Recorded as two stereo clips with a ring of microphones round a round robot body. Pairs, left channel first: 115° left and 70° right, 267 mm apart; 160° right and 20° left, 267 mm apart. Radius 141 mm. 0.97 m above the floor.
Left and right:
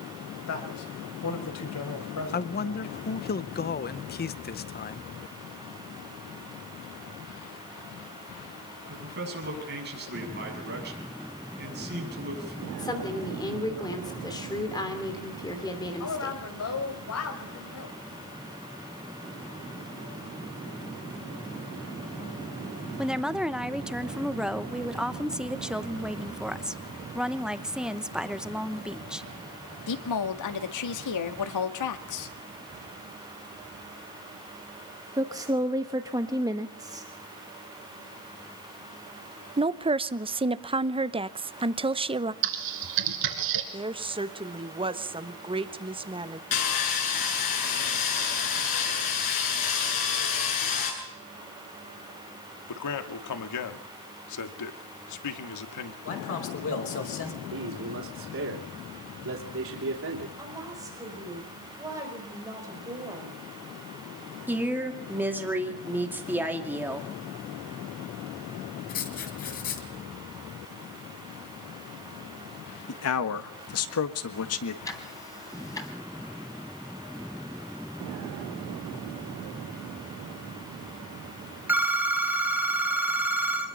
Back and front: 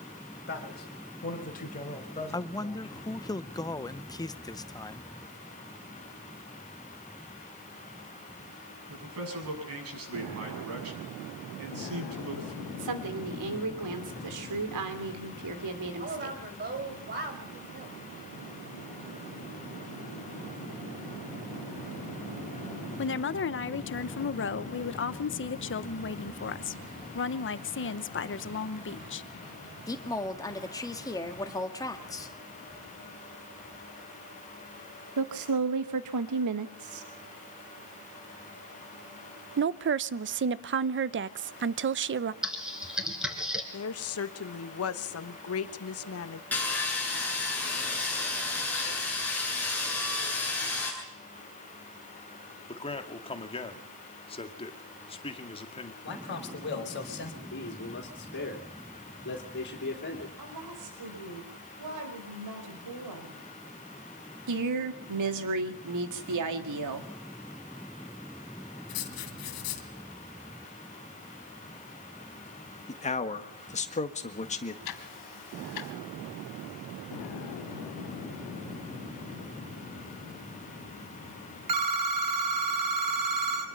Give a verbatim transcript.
That one of the two generals present. I wonder who he'll go and kiss this time. The professor looked anxiously in my direction and seemed to look through. Something in the angry glance of the shrewd eye made him fear he had made a mistake. When their mother and I returned from a row, we would often see the children waiting for us, running like sand spiders along the beach. Deep mold under the trees here would hold tracks. Look slowly for twenty minutes. No person was seen upon her decks until she arrived. There certainly was some great mismanagement. The grant will come again, said Dick, speaking his opinion. Why prompts the will so sensitive? These we must spare, lest they should be offended. Alas for you, why were you not born? Here, misery meets the ideal. The hour, the strokes of which he had...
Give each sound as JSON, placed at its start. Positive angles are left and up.
{"t": 0.5, "sound": "a man speaking", "azimuth_deg": 150, "distance_m": 5.0}
{"t": 2.3, "sound": "a man speaking", "azimuth_deg": 135, "distance_m": 0.8}
{"t": 8.9, "sound": "a man speaking", "azimuth_deg": -15, "distance_m": 7.5}
{"t": 12.7, "sound": "a woman speaking", "azimuth_deg": 35, "distance_m": 3.0}
{"t": 16.0, "sound": "a woman speaking", "azimuth_deg": 80, "distance_m": 4.5}
{"t": 23.0, "sound": "a woman speaking", "azimuth_deg": -155, "distance_m": 1.0}
{"t": 29.9, "sound": "a woman speaking", "azimuth_deg": 125, "distance_m": 1.8}
{"t": 35.2, "sound": "a woman speaking", "azimuth_deg": 10, "distance_m": 1.0}
{"t": 39.6, "sound": "a woman speaking", "azimuth_deg": -5, "distance_m": 0.7}
{"t": 42.4, "sound": "typing on a keyboard", "azimuth_deg": -65, "distance_m": 3.0}
{"t": 43.7, "sound": "a woman speaking", "azimuth_deg": -135, "distance_m": 1.3}
{"t": 46.5, "sound": "sawing", "azimuth_deg": 120, "distance_m": 8.5}
{"t": 52.7, "sound": "a man speaking", "azimuth_deg": 130, "distance_m": 1.9}
{"t": 56.0, "sound": "a man speaking", "azimuth_deg": 150, "distance_m": 4.5}
{"t": 57.4, "sound": "a man speaking", "azimuth_deg": -110, "distance_m": 3.0}
{"t": 60.4, "sound": "a woman speaking", "azimuth_deg": 10, "distance_m": 5.0}
{"t": 64.5, "sound": "a woman speaking", "azimuth_deg": 15, "distance_m": 2.0}
{"t": 68.9, "sound": "writing", "azimuth_deg": 170, "distance_m": 2.5}
{"t": 72.9, "sound": "a man speaking", "azimuth_deg": 140, "distance_m": 1.7}
{"t": 74.8, "sound": "ticking", "azimuth_deg": -170, "distance_m": 2.0}
{"t": 81.7, "sound": "a phone ringing", "azimuth_deg": 15, "distance_m": 2.5}